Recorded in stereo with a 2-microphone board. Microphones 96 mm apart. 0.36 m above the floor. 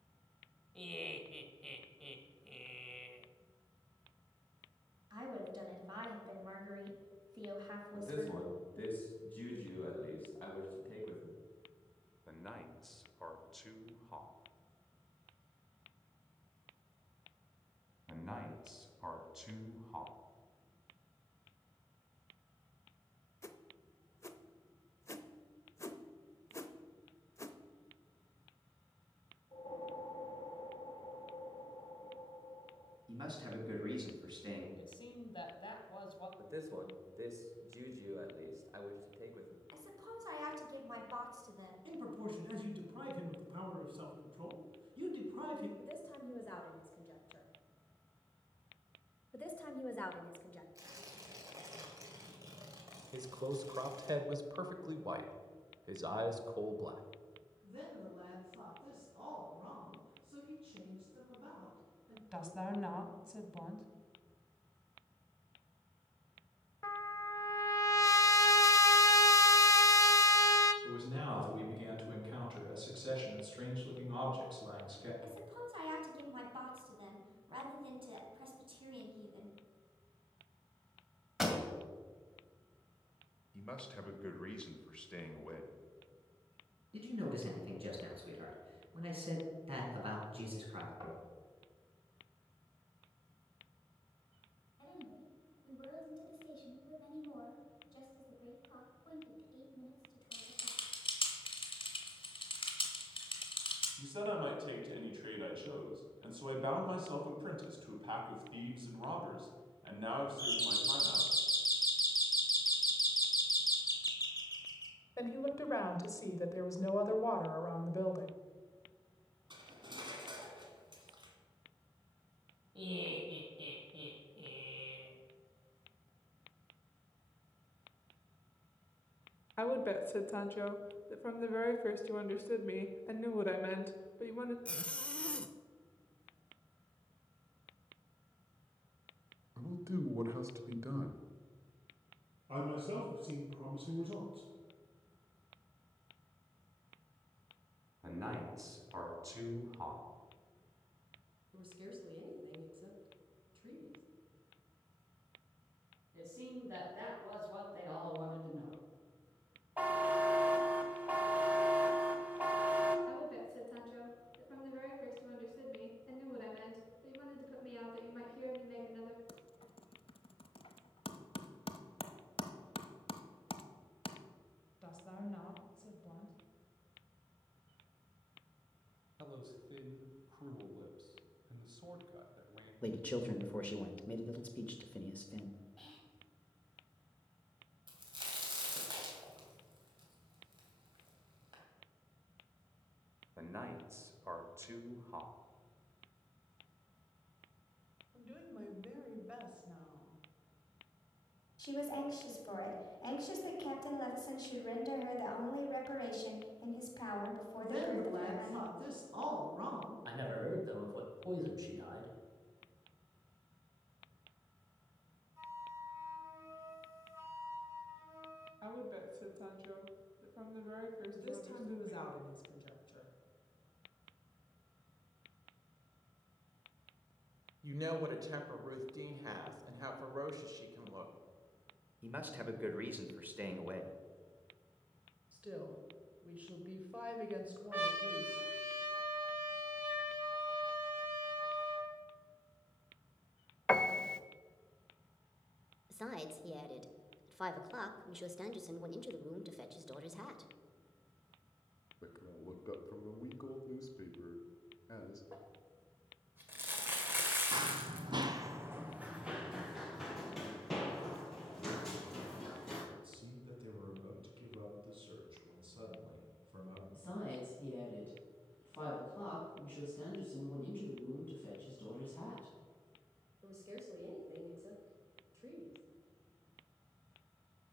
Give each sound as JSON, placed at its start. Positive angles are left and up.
{"t": 0.8, "sound": "laughter", "side_deg": 5, "distance_m": 1.4}
{"t": 5.1, "sound": "a woman speaking", "side_deg": -50, "distance_m": 3.0}
{"t": 7.9, "sound": "a man speaking", "side_deg": 20, "distance_m": 3.0}
{"t": 12.3, "sound": "a man speaking", "side_deg": 0, "distance_m": 1.0}
{"t": 18.1, "sound": "a man speaking", "side_deg": -5, "distance_m": 1.9}
{"t": 23.4, "sound": "a whoosh", "side_deg": 30, "distance_m": 0.6}
{"t": 29.5, "sound": "a whoosh", "side_deg": 60, "distance_m": 1.2}
{"t": 33.1, "sound": "a man speaking", "side_deg": -50, "distance_m": 3.0}
{"t": 34.8, "sound": "a man speaking", "side_deg": 55, "distance_m": 1.6}
{"t": 36.4, "sound": "a man speaking", "side_deg": -35, "distance_m": 1.4}
{"t": 39.7, "sound": "a woman speaking", "side_deg": -40, "distance_m": 1.6}
{"t": 41.9, "sound": "a man speaking", "side_deg": -65, "distance_m": 2.5}
{"t": 45.8, "sound": "a woman speaking", "side_deg": 20, "distance_m": 1.3}
{"t": 49.3, "sound": "a woman speaking", "side_deg": 15, "distance_m": 0.9}
{"t": 50.8, "sound": "tearing paper", "side_deg": -35, "distance_m": 1.9}
{"t": 53.1, "sound": "a man speaking", "side_deg": -45, "distance_m": 1.1}
{"t": 57.6, "sound": "a woman speaking", "side_deg": -70, "distance_m": 4.0}
{"t": 62.3, "sound": "a woman speaking", "side_deg": -5, "distance_m": 1.8}
{"t": 66.8, "sound": "a trumpet", "side_deg": 35, "distance_m": 0.6}
{"t": 70.8, "sound": "a man speaking", "side_deg": -55, "distance_m": 4.5}
{"t": 75.2, "sound": "a woman speaking", "side_deg": -65, "distance_m": 2.5}
{"t": 81.4, "sound": "a pop", "side_deg": -5, "distance_m": 1.7}
{"t": 83.5, "sound": "a man speaking", "side_deg": 10, "distance_m": 1.4}
{"t": 86.9, "sound": "a man speaking", "side_deg": -75, "distance_m": 3.5}
{"t": 91.0, "sound": "knocking", "side_deg": -55, "distance_m": 2.5}
{"t": 94.8, "sound": "a woman speaking", "side_deg": 45, "distance_m": 3.5}
{"t": 100.3, "sound": "typing on a keyboard", "side_deg": 60, "distance_m": 1.9}
{"t": 104.0, "sound": "a man speaking", "side_deg": -60, "distance_m": 2.5}
{"t": 110.4, "sound": "a doorbell", "side_deg": 40, "distance_m": 1.6}
{"t": 115.2, "sound": "a woman speaking", "side_deg": 35, "distance_m": 1.2}
{"t": 119.5, "sound": "cutlery clinking", "side_deg": -55, "distance_m": 1.7}
{"t": 122.8, "sound": "laughter", "side_deg": -60, "distance_m": 1.8}
{"t": 129.6, "sound": "a woman speaking", "side_deg": 25, "distance_m": 0.9}
{"t": 134.7, "sound": "a zipper", "side_deg": 15, "distance_m": 0.6}
{"t": 139.6, "sound": "a man speaking", "side_deg": -30, "distance_m": 1.1}
{"t": 142.5, "sound": "a man speaking", "side_deg": -80, "distance_m": 4.5}
{"t": 148.0, "sound": "a man speaking", "side_deg": -35, "distance_m": 3.0}
{"t": 151.5, "sound": "a woman speaking", "side_deg": -65, "distance_m": 2.5}
{"t": 156.1, "sound": "a man speaking", "side_deg": -25, "distance_m": 3.5}
{"t": 159.8, "sound": "a buzzer", "side_deg": -15, "distance_m": 1.0}
{"t": 163.1, "sound": "a woman speaking", "side_deg": 5, "distance_m": 5.5}
{"t": 169.3, "sound": "typing on a keyboard", "side_deg": 70, "distance_m": 0.6}
{"t": 174.8, "sound": "a woman speaking", "side_deg": 10, "distance_m": 1.9}
{"t": 179.2, "sound": "a man speaking", "side_deg": -50, "distance_m": 1.7}
{"t": 182.8, "sound": "a man speaking", "side_deg": 15, "distance_m": 0.9}
{"t": 185.8, "sound": "whispering", "side_deg": 5, "distance_m": 3.0}
{"t": 187.9, "sound": "a crack", "side_deg": -55, "distance_m": 2.5}
{"t": 193.4, "sound": "a man speaking", "side_deg": -30, "distance_m": 1.2}
{"t": 198.1, "sound": "a woman speaking", "side_deg": -10, "distance_m": 2.0}
{"t": 201.6, "sound": "a woman speaking", "side_deg": 45, "distance_m": 2.5}
{"t": 207.6, "sound": "a woman speaking", "side_deg": -60, "distance_m": 3.5}
{"t": 210.1, "sound": "a man speaking", "side_deg": -40, "distance_m": 2.5}
{"t": 215.4, "sound": "a flute", "side_deg": -30, "distance_m": 1.7}
{"t": 218.6, "sound": "a woman speaking", "side_deg": -50, "distance_m": 2.0}
{"t": 221.1, "sound": "a woman speaking", "side_deg": 60, "distance_m": 2.0}
{"t": 227.6, "sound": "a woman speaking", "side_deg": -40, "distance_m": 1.1}
{"t": 232.0, "sound": "a man speaking", "side_deg": -20, "distance_m": 1.1}
{"t": 235.3, "sound": "a woman speaking", "side_deg": -15, "distance_m": 1.4}
{"t": 237.7, "sound": "a trumpet", "side_deg": -15, "distance_m": 4.0}
{"t": 243.7, "sound": "a piano", "side_deg": 10, "distance_m": 0.5}
{"t": 245.9, "sound": "a woman speaking", "side_deg": -5, "distance_m": 0.9}
{"t": 252.0, "sound": "a man speaking", "side_deg": 35, "distance_m": 1.0}
{"t": 255.3, "sound": "crumpling", "side_deg": -20, "distance_m": 1.5}
{"t": 257.5, "sound": "running footsteps", "side_deg": -50, "distance_m": 0.8}
{"t": 262.9, "sound": "a man speaking", "side_deg": -65, "distance_m": 3.0}
{"t": 266.9, "sound": "a woman speaking", "side_deg": 20, "distance_m": 3.0}
{"t": 273.4, "sound": "a woman speaking", "side_deg": -30, "distance_m": 1.8}